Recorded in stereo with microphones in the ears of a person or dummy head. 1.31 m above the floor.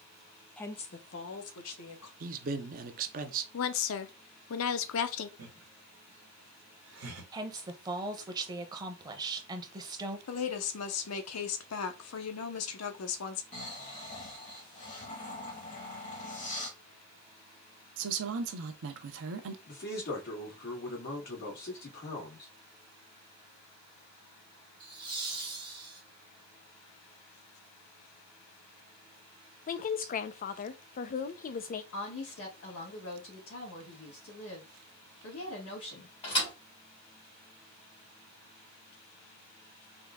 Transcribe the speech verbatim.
Hence the falls which they have... He's been an expense. Once, sir, when I was grafting. Hence the falls which they accomplish, and the stone... Philetus must make haste back, for you know Mister Douglas wants... So Sir Lancelot met with her, and... The fees, Doctor Oldacre, would amount to about sixty pounds. Lincoln's grandfather, for whom he was named... On he stepped along the road to the town where he used to live, for he had a notion...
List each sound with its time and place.
0.6 s a woman speaking: 5° left (ahead or behind), 0.5 m; by 2.1 s 75° left (ahead or behind), 1.7 m
2.2 s a man speaking: 50° right (ahead or behind), 0.6 m
3.5 s a woman speaking: 70° left (ahead or behind), 0.6 m
5.4 s laughter: 70° right (ahead or behind), 1.5 m
7.3 s a woman speaking: 25° right (ahead or behind), 0.8 m
10.3 s a woman speaking: 75° left (ahead or behind), 0.8 m
13.5 s snoring: 40° left (ahead or behind), 1.8 m
18.0 s a woman speaking: 70° right (ahead or behind), 0.8 m
19.7 s a man speaking: 60° left (ahead or behind), 1.7 m
24.8 s laughter: 20° right (ahead or behind), 1.1 m
29.7 s a woman speaking: 45° left (ahead or behind), 0.5 m
31.9 s a woman speaking: 70° left (ahead or behind), 1.4 m
36.2 s a thud: 30° left (ahead or behind), 1.7 m